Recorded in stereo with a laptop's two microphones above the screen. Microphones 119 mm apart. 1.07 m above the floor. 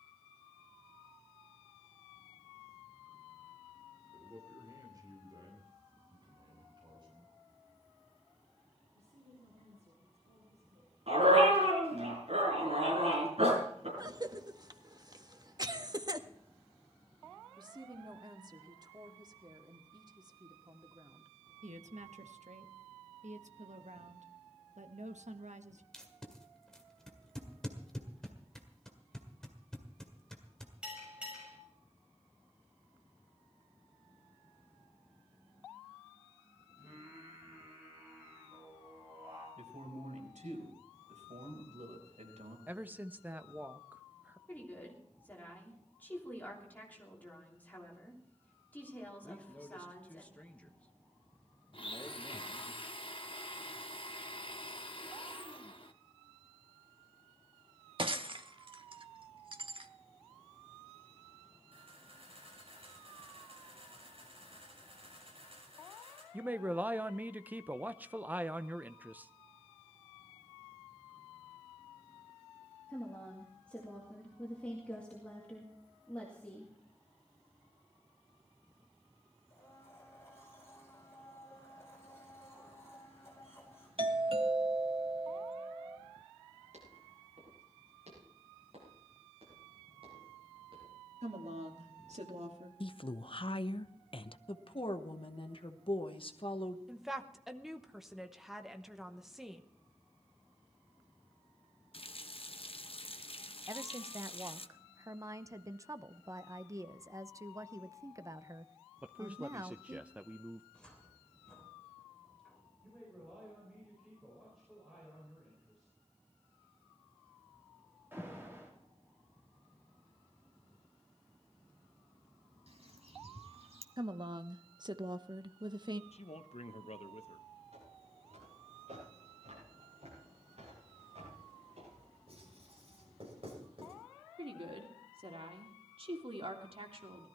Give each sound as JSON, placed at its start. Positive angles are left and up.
{"t": 4.1, "sound": "a man speaking", "side_deg": -25, "distance_m": 2.5}
{"t": 8.9, "sound": "a woman speaking", "side_deg": -60, "distance_m": 9.5}
{"t": 11.1, "sound": "a dog barking", "side_deg": -60, "distance_m": 6.0}
{"t": 14.0, "sound": "a cough", "side_deg": -35, "distance_m": 1.5}
{"t": 17.6, "sound": "a woman speaking", "side_deg": -35, "distance_m": 1.8}
{"t": 21.6, "sound": "a woman speaking", "side_deg": -80, "distance_m": 1.1}
{"t": 25.9, "sound": "tape being pulled", "side_deg": 5, "distance_m": 1.8}
{"t": 30.8, "sound": "a bell", "side_deg": -10, "distance_m": 7.0}
{"t": 36.8, "sound": "singing", "side_deg": -15, "distance_m": 9.5}
{"t": 39.6, "sound": "a man speaking", "side_deg": -85, "distance_m": 4.5}
{"t": 42.7, "sound": "a woman speaking", "side_deg": -15, "distance_m": 0.7}
{"t": 44.5, "sound": "a woman speaking", "side_deg": 15, "distance_m": 3.0}
{"t": 49.2, "sound": "a man speaking", "side_deg": 10, "distance_m": 1.4}
{"t": 51.7, "sound": "a blender", "side_deg": 45, "distance_m": 0.8}
{"t": 58.0, "sound": "breaking glass", "side_deg": -45, "distance_m": 0.9}
{"t": 61.7, "sound": "a camera shutter", "side_deg": -55, "distance_m": 6.5}
{"t": 66.3, "sound": "a man speaking", "side_deg": -15, "distance_m": 0.5}
{"t": 72.9, "sound": "a woman speaking", "side_deg": 10, "distance_m": 2.0}
{"t": 79.5, "sound": "a blender", "side_deg": 20, "distance_m": 5.0}
{"t": 84.0, "sound": "a doorbell", "side_deg": -50, "distance_m": 3.0}
{"t": 86.7, "sound": "footsteps", "side_deg": -70, "distance_m": 9.0}
{"t": 91.2, "sound": "a woman speaking", "side_deg": -65, "distance_m": 2.5}
{"t": 92.8, "sound": "a woman speaking", "side_deg": 50, "distance_m": 0.7}
{"t": 94.5, "sound": "a woman speaking", "side_deg": 50, "distance_m": 1.1}
{"t": 96.9, "sound": "a woman speaking", "side_deg": -5, "distance_m": 0.9}
{"t": 101.9, "sound": "a running tap", "side_deg": 50, "distance_m": 0.6}
{"t": 103.7, "sound": "a woman speaking", "side_deg": -25, "distance_m": 0.9}
{"t": 109.0, "sound": "a man speaking", "side_deg": -10, "distance_m": 0.5}
{"t": 110.7, "sound": "a cupboard door", "side_deg": 10, "distance_m": 3.5}
{"t": 112.8, "sound": "a man speaking", "side_deg": 0, "distance_m": 5.0}
{"t": 118.1, "sound": "an alarm", "side_deg": -20, "distance_m": 3.5}
{"t": 122.7, "sound": "a bird", "side_deg": -60, "distance_m": 1.9}
{"t": 124.0, "sound": "a woman speaking", "side_deg": -40, "distance_m": 0.6}
{"t": 126.1, "sound": "a man speaking", "side_deg": 65, "distance_m": 1.0}
{"t": 127.7, "sound": "footsteps", "side_deg": -65, "distance_m": 7.5}
{"t": 132.3, "sound": "writing", "side_deg": -55, "distance_m": 6.5}
{"t": 134.4, "sound": "a woman speaking", "side_deg": -50, "distance_m": 2.5}